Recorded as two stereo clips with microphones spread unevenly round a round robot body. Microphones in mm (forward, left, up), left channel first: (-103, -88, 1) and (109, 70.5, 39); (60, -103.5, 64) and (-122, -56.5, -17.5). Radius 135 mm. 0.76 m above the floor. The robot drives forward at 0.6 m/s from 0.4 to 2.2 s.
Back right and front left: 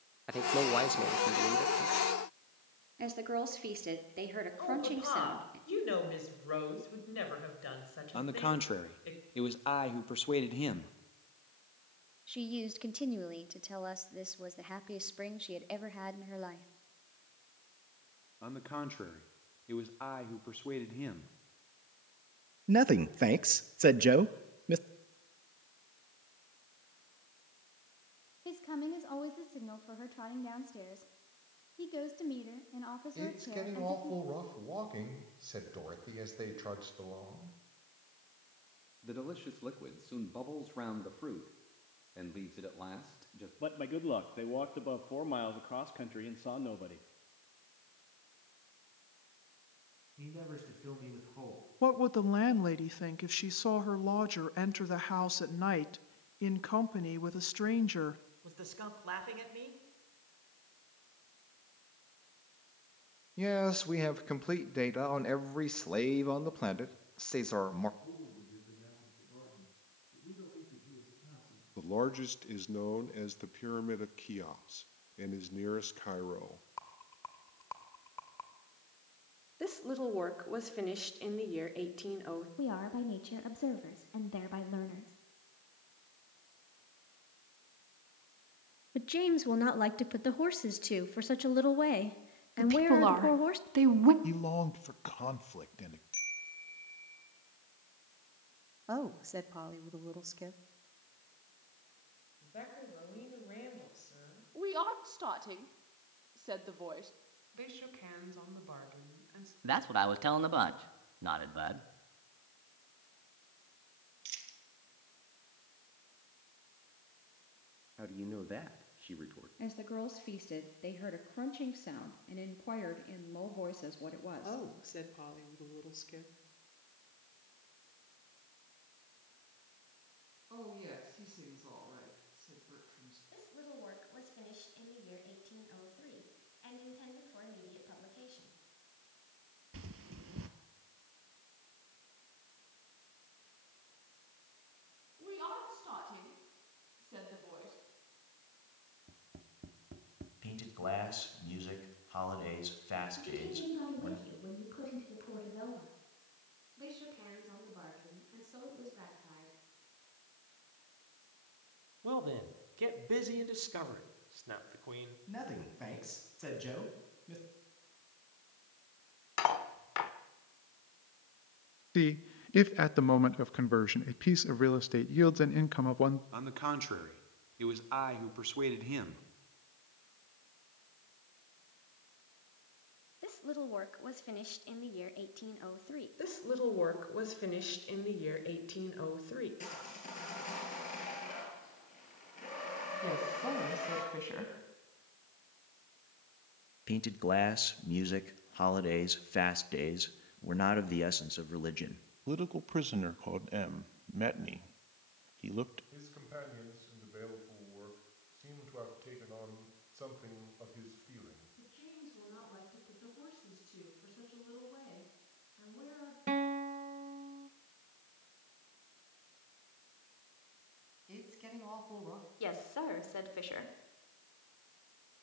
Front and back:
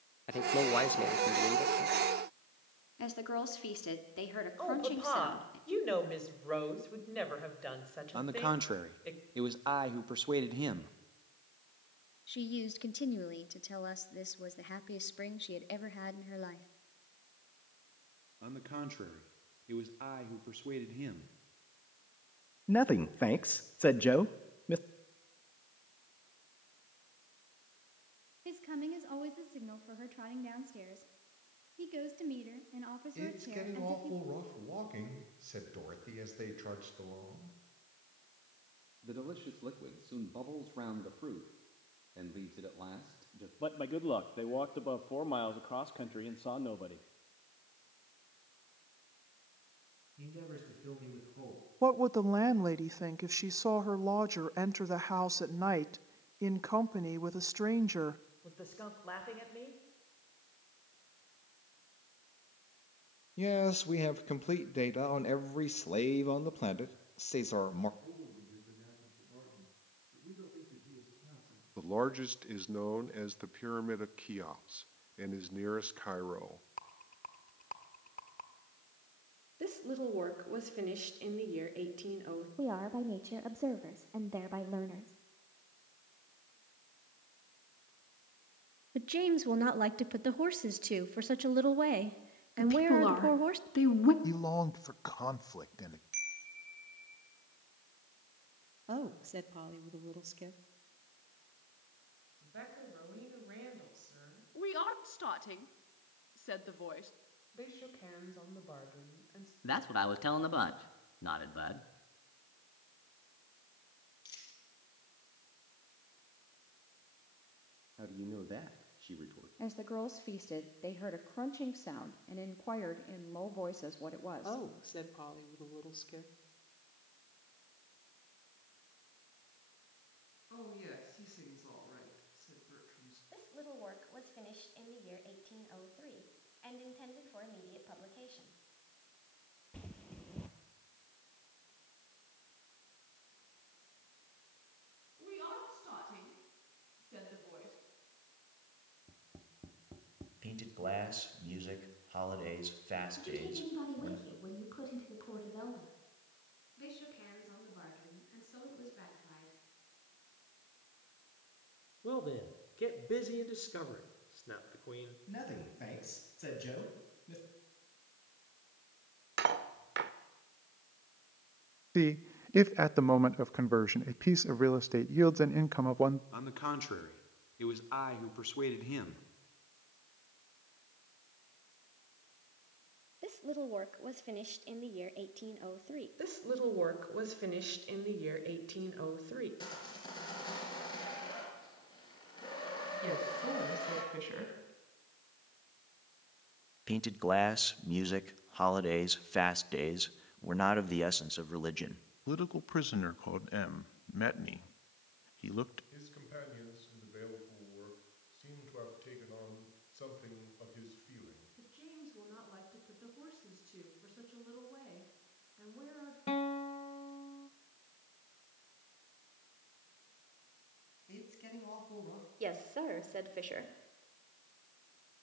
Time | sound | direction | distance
0.3 | a man speaking | 70° right | 0.7 m
3.0 | a woman speaking | 20° right | 2.5 m
4.6 | a woman speaking | 105° right | 4.5 m
8.1 | a man speaking | 165° left | 1.1 m
12.3 | a woman speaking | 55° right | 1.2 m
18.4 | a man speaking | 135° left | 1.1 m
22.7 | a man speaking | 90° left | 0.6 m
28.4 | a woman speaking | 145° left | 1.6 m
33.1 | a man speaking | 115° left | 3 m
39.0 | a man speaking | 135° left | 1.5 m
43.6 | a man speaking | 85° right | 1.0 m
50.2 | a man speaking | 115° left | 6.5 m
51.8 | a woman speaking | 145° right | 0.8 m
58.4 | a man speaking | 75° left | 3 m
63.4 | a man speaking | 80° right | 0.9 m
68.0 | a man speaking | straight behind | 9.5 m
71.8 | a man speaking | 160° right | 0.8 m
76.8 | a rattle | 65° right | 1.8 m
79.6 | a woman speaking | 130° left | 2.5 m
82.6 | a woman speaking | 135° right | 1.5 m
89.0 | a woman speaking | 170° left | 1.1 m
92.6 | a woman speaking | 35° left | 1.7 m
94.2 | a man speaking | 105° right | 0.9 m
96.1 | a chime | 145° left | 4.5 m
98.9 | a woman speaking | 120° left | 1.1 m
102.4 | a woman speaking | 155° left | 5 m
104.5 | a woman speaking | 40° right | 1.5 m
107.5 | a woman speaking | 65° left | 3.5 m
109.6 | a man speaking | 20° left | 1.2 m
114.2 | a dropped coin | 50° left | 2 m
118.0 | a man speaking | 125° left | 1.3 m
119.6 | a woman speaking | 105° right | 1.6 m
124.4 | a woman speaking | 90° right | 2.5 m
130.5 | a woman speaking | 35° right | 7.5 m
133.3 | a woman speaking | 100° right | 5.5 m
139.7 | footsteps | 50° left | 1.2 m
145.2 | a woman speaking | 110° left | 8.5 m
149.1 | tapping | 95° left | 1.0 m
150.4 | a man speaking | 155° right | 4 m
153.2 | a woman speaking | 85° right | 9.5 m
156.8 | a woman speaking | 40° right | 9.5 m
162.0 | a man speaking | 35° left | 2.5 m
165.3 | a man speaking | 55° right | 8 m
169.4 | cutlery clinking | 165° right | 1.3 m
171.9 | a man speaking | 145° right | 0.6 m
176.3 | a man speaking | 10° left | 1.6 m
183.2 | a woman speaking | 160° right | 1.6 m
186.2 | a woman speaking | 170° left | 3 m
189.6 | sawing | 80° right | 6 m
193.0 | a woman speaking | 135° left | 5 m
196.9 | a man speaking | 130° right | 0.8 m
202.3 | a man speaking | 30° right | 0.5 m
205.9 | a man speaking | 45° right | 5 m
211.6 | a woman speaking | 110° right | 9.5 m
216.3 | a guitar | 60° left | 0.6 m
221.1 | a man speaking | 50° right | 6.5 m
222.4 | a woman speaking | 160° right | 2.5 m